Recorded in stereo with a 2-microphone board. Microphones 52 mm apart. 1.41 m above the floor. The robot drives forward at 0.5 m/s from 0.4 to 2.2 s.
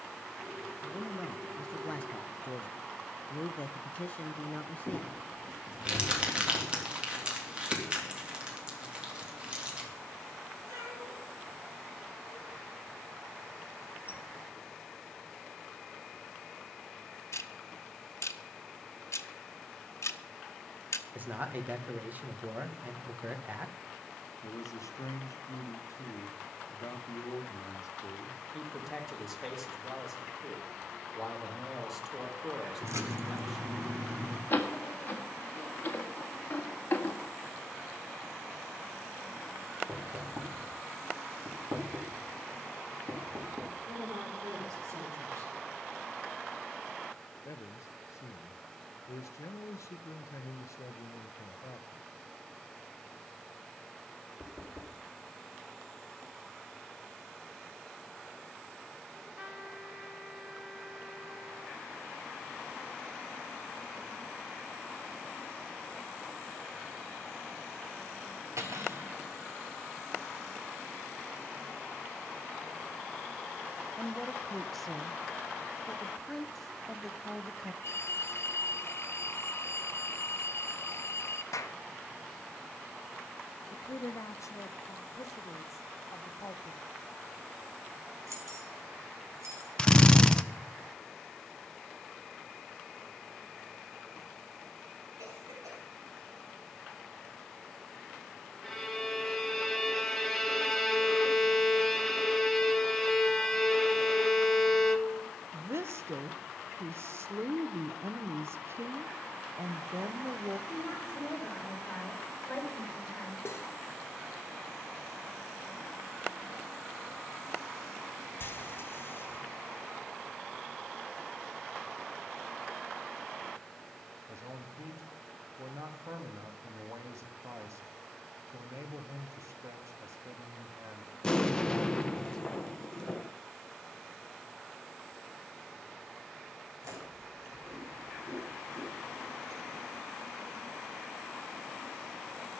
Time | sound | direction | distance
0.8 | a man speaking | 15° left (ahead or behind) | 1.2 m
4.9 | crumpling | 20° right (ahead or behind) | 3 m
10.7 | a cat meowing | 60° right (ahead or behind) | 7.5 m
14.1 | a squeak | 30° right (ahead or behind) | 0.6 m
17.3 | ticking | 60° left (ahead or behind) | 0.9 m
21.1 | a man speaking | 35° right (ahead or behind) | 1.3 m
24.4 | a man speaking | 80° left | 1.0 m
28.5 | a man speaking | 5° right (ahead or behind) | 2.5 m
32.8 | a splash | 65° right (ahead or behind) | 1.6 m
34.5 | a door slam | 40° left (ahead or behind) | 1.9 m
39.9 | knocking | 70° right (ahead or behind) | 2.5 m
43.9 | a woman speaking | 80° right | 4.5 m
47.5 | a man speaking | 70° left (ahead or behind) | 0.7 m
54.4 | knocking | 20° right (ahead or behind) | 2.5 m
59.1 | a trumpet | 20° right (ahead or behind) | 1.6 m
68.6 | cutlery clinking | 65° right (ahead or behind) | 2 m
74.0 | a woman speaking | 5° left (ahead or behind) | 0.7 m
77.8 | a phone ringing | 50° left (ahead or behind) | 0.7 m
81.5 | a clap | 80° left | 0.9 m
83.7 | a woman speaking | 70° left (ahead or behind) | 0.8 m
88.3 | keys jangling | 75° right (ahead or behind) | 3.5 m
89.8 | a drill | 15° left (ahead or behind) | 0.7 m
95.2 | a cough | 80° right | 9.5 m
98.6 | a violin | 5° left (ahead or behind) | 1.0 m
105.5 | a woman speaking | 50° right (ahead or behind) | 0.9 m
110.7 | a woman speaking | 20° left (ahead or behind) | 5.5 m
113.5 | cutlery clinking | 55° left (ahead or behind) | 1.0 m
118.4 | frying | 45° left (ahead or behind) | 0.8 m
124.3 | a man speaking | 65° right (ahead or behind) | 1.7 m
131.2 | an explosion | 15° left (ahead or behind) | 0.6 m
136.8 | chewing | 85° right | 8.5 m